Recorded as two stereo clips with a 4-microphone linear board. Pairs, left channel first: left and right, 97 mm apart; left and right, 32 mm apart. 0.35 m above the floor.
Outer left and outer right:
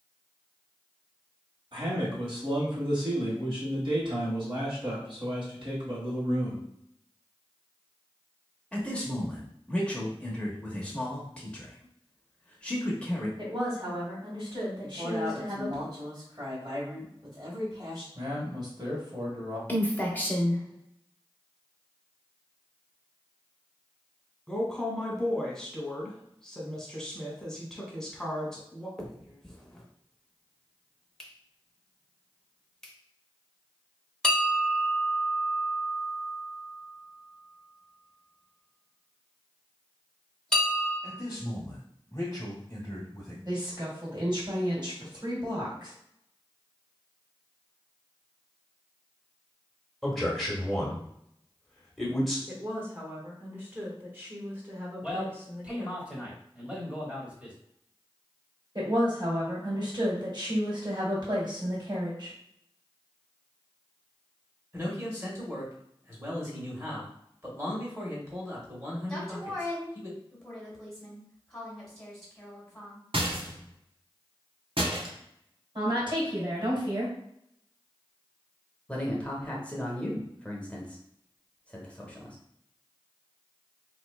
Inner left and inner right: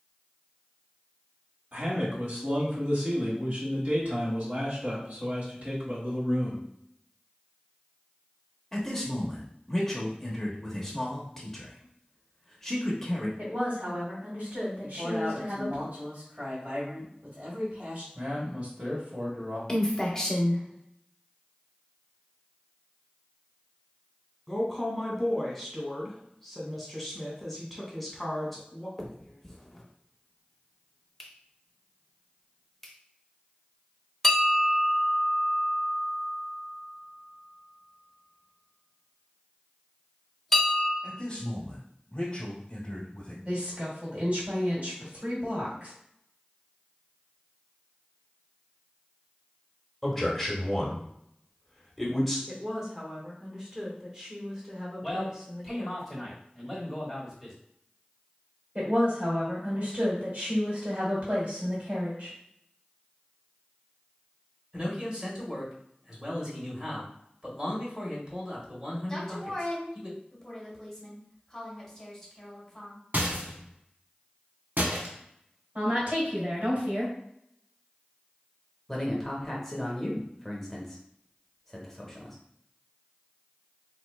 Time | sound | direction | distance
1.7 | a man speaking | 55° right (ahead or behind) | 1.5 m
8.7 | a man speaking | 10° left (ahead or behind) | 0.9 m
13.4 | a woman speaking | 50° right (ahead or behind) | 1.7 m
14.8 | a man speaking | 45° right (ahead or behind) | 1.7 m
18.1 | a man speaking | 45° right (ahead or behind) | 1.7 m
19.7 | a woman speaking | 15° left (ahead or behind) | 0.9 m
24.5 | a woman speaking | 5° left (ahead or behind) | 1.0 m
29.0 | a finger snap | 5° left (ahead or behind) | 0.7 m
34.2 | a bell | 5° left (ahead or behind) | 1.2 m
41.0 | a man speaking | 20° left (ahead or behind) | 1.2 m
43.5 | a woman speaking | 50° right (ahead or behind) | 2 m
50.0 | a man speaking | 5° left (ahead or behind) | 1.4 m
52.5 | a woman speaking | 20° right (ahead or behind) | 1.3 m
55.0 | a man speaking | 10° right (ahead or behind) | 1.3 m
58.8 | a woman speaking | 45° right (ahead or behind) | 2 m
64.7 | a man speaking | 35° right (ahead or behind) | 1.7 m
69.1 | a woman speaking | 5° left (ahead or behind) | 1.8 m
73.1 | a rattle | 70° right (ahead or behind) | 0.7 m
75.8 | a woman speaking | 50° right (ahead or behind) | 2.0 m
78.9 | a man speaking | 10° left (ahead or behind) | 1.0 m